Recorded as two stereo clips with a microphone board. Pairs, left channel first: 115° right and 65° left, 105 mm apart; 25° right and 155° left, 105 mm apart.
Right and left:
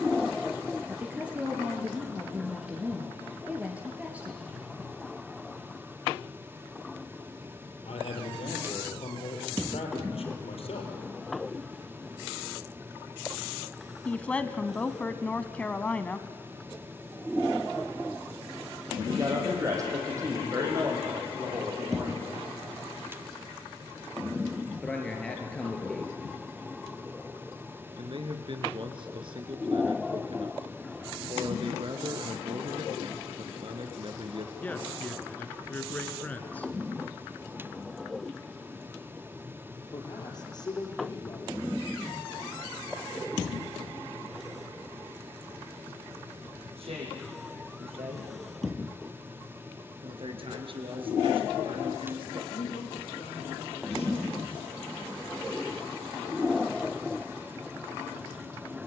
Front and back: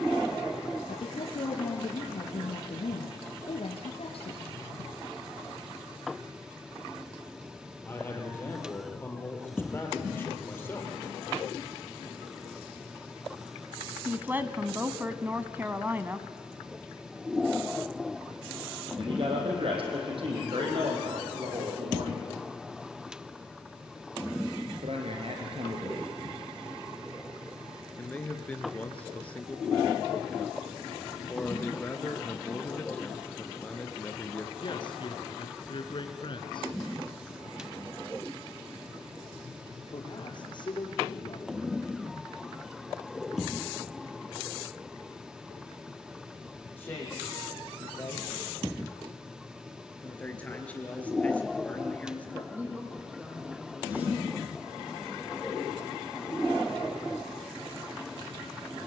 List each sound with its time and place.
0.9 s a woman speaking: 5° right, 3 m
7.8 s a man speaking: 95° right, 5.5 m
14.1 s a woman speaking: 170° right, 1.1 m
19.0 s a man speaking: 125° left, 7 m
24.8 s a man speaking: 165° left, 3.5 m
28.0 s a man speaking: 50° left, 2.5 m
34.6 s a man speaking: 40° right, 2.5 m
39.9 s a man speaking: 65° right, 4.5 m
46.8 s a woman speaking: 50° left, 7 m
50.0 s a man speaking: 50° left, 3.5 m
52.5 s a woman speaking: 130° right, 7.5 m